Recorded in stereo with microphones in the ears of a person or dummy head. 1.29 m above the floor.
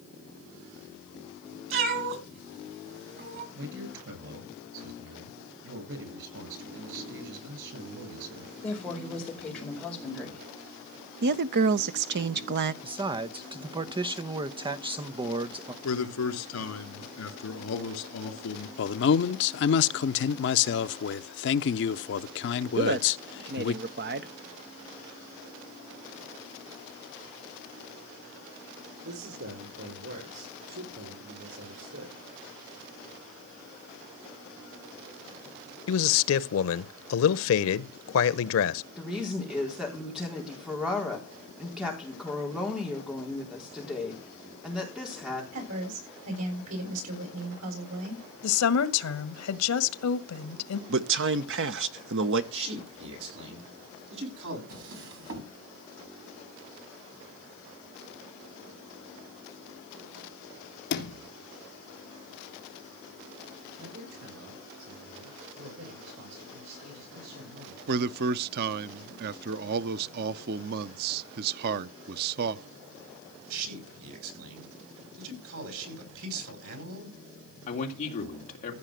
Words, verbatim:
Therefore, he was the patron of husbandry. The other girls exchange glances. Besides, to the partition were attached some boards. For the first time, after all those awful... For the moment, I must content myself with thanking you for the kind words. Good, Nathan replied. This is them playing words. Too plain to be misunderstood. She was a stiff woman, a little faded, quietly dressed. The reason is that Lieutenant Di Ferrara and Captain Coroloni are going with us today, and that this hat... Peppers, again repeated Mister Whitney in a puzzled way. The summer term had just opened and... But time passed, and the light... Sheep, he exclaimed. Did you call it? For the first time, after all those awful months, his heart was soft. Sheep, he exclaimed. Did you call a sheep a peaceful animal? I went eagerly to every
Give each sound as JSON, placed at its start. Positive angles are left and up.
{"t": 1.7, "sound": "a cat meowing", "side_deg": -50, "distance_m": 2.5}
{"t": 3.5, "sound": "a man speaking", "side_deg": -70, "distance_m": 8.0}
{"t": 8.6, "sound": "a woman speaking", "side_deg": 0, "distance_m": 4.5}
{"t": 11.2, "sound": "a woman speaking", "side_deg": -65, "distance_m": 0.6}
{"t": 12.8, "sound": "a man speaking", "side_deg": -30, "distance_m": 0.7}
{"t": 15.8, "sound": "a man speaking", "side_deg": 75, "distance_m": 3.5}
{"t": 18.8, "sound": "a man speaking", "side_deg": 55, "distance_m": 0.7}
{"t": 22.8, "sound": "a man speaking", "side_deg": -45, "distance_m": 0.7}
{"t": 29.0, "sound": "a man speaking", "side_deg": -65, "distance_m": 5.0}
{"t": 35.9, "sound": "a man speaking", "side_deg": 70, "distance_m": 0.9}
{"t": 39.0, "sound": "a woman speaking", "side_deg": -5, "distance_m": 4.0}
{"t": 45.5, "sound": "a woman speaking", "side_deg": -90, "distance_m": 7.5}
{"t": 48.4, "sound": "a woman speaking", "side_deg": 85, "distance_m": 1.5}
{"t": 50.9, "sound": "a man speaking", "side_deg": -65, "distance_m": 0.9}
{"t": 52.5, "sound": "a man speaking", "side_deg": -80, "distance_m": 8.0}
{"t": 54.7, "sound": "a drawer", "side_deg": -70, "distance_m": 2.5}
{"t": 60.9, "sound": "a sliding door", "side_deg": 55, "distance_m": 1.8}
{"t": 63.8, "sound": "a man speaking", "side_deg": -85, "distance_m": 6.5}
{"t": 67.9, "sound": "a man speaking", "side_deg": -50, "distance_m": 0.5}
{"t": 73.5, "sound": "a man speaking", "side_deg": -75, "distance_m": 5.0}
{"t": 77.7, "sound": "a man speaking", "side_deg": 35, "distance_m": 3.0}